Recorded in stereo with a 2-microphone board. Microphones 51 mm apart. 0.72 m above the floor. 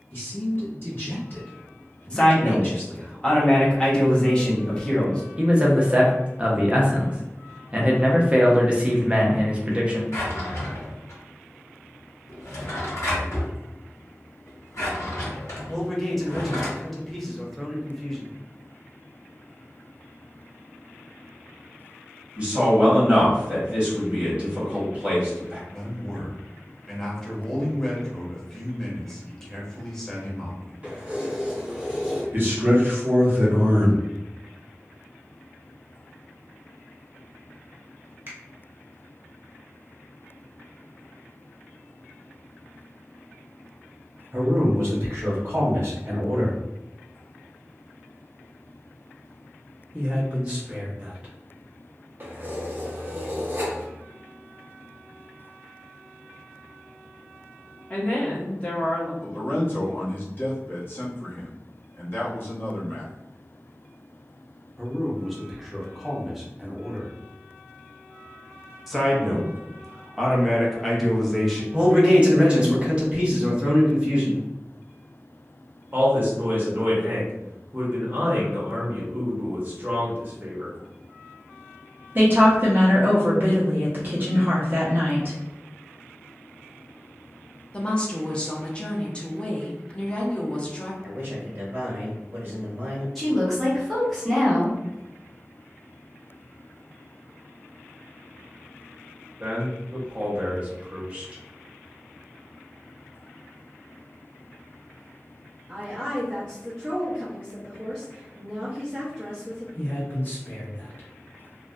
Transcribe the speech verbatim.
He seemed dejected. Side note, automatic idealization of heroes. He was of the sect of the Essence, and had never failed or deceived men in his predictions. Whole brigades and regiments are cut to pieces or thrown in confusion. We saw well enough that this would be a difficult place to back. Let him work, and after holding Red Throat a few minutes, he carefully sent him out. He stretched forth an arm. Her room was a picture of calmness and order. He had been spared that. And then there are... Lorenzo on his deathbed sent for him, and that was another matter. Her room was a picture of calmness and order. Side note, automatic idealization. Whole brigades and regiments were cut to pieces or thrown in confusion. All this noise annoyed Hank, who had been eyeing the army of Ubu with strong disfavor. They talked the matter over bitterly at the kitchen hearth that night. The master was on a journey to Wei. Nathaniel was trapped. I wish I could divine what is in the mind. She looks like folks now. Then the pallbearers approached. Aye, aye, that's the troll coming, said the horse. Now he's after us with it. He had been spared that.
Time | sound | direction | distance
0.1 | a man speaking | 45° left (ahead or behind) | 1.5 m
2.1 | a man speaking | 20° left (ahead or behind) | 0.9 m
5.4 | a man speaking | 20° right (ahead or behind) | 0.6 m
10.1 | a drawer | 70° left (ahead or behind) | 1.3 m
15.7 | a man speaking | centre (ahead or behind) | 0.8 m
22.4 | a man speaking | 25° right (ahead or behind) | 1.2 m
25.7 | a man speaking | 10° left (ahead or behind) | 0.8 m
30.8 | keys jangling | 20° right (ahead or behind) | 1.3 m
32.3 | a man speaking | 40° right (ahead or behind) | 0.8 m
38.3 | a finger snap | 40° right (ahead or behind) | 0.8 m
44.3 | a man speaking | 55° right (ahead or behind) | 1.0 m
49.9 | a man speaking | 20° right (ahead or behind) | 0.8 m
52.2 | keys jangling | 40° right (ahead or behind) | 0.6 m
57.9 | a woman speaking | 25° left (ahead or behind) | 0.6 m
59.2 | a man speaking | 45° left (ahead or behind) | 0.9 m
64.8 | a man speaking | centre (ahead or behind) | 0.6 m
68.9 | a man speaking | centre (ahead or behind) | 0.7 m
71.7 | a man speaking | 20° right (ahead or behind) | 1.1 m
75.9 | a man speaking | 35° right (ahead or behind) | 0.8 m
82.2 | a woman speaking | 40° right (ahead or behind) | 0.6 m
87.7 | a woman speaking | 20° left (ahead or behind) | 0.5 m
91.0 | a man speaking | 45° right (ahead or behind) | 1.2 m
93.2 | a woman speaking | 5° left (ahead or behind) | 0.9 m
99.4 | a man speaking | 20° right (ahead or behind) | 0.7 m
105.7 | a woman speaking | 15° right (ahead or behind) | 0.7 m
109.8 | a man speaking | 45° left (ahead or behind) | 1.0 m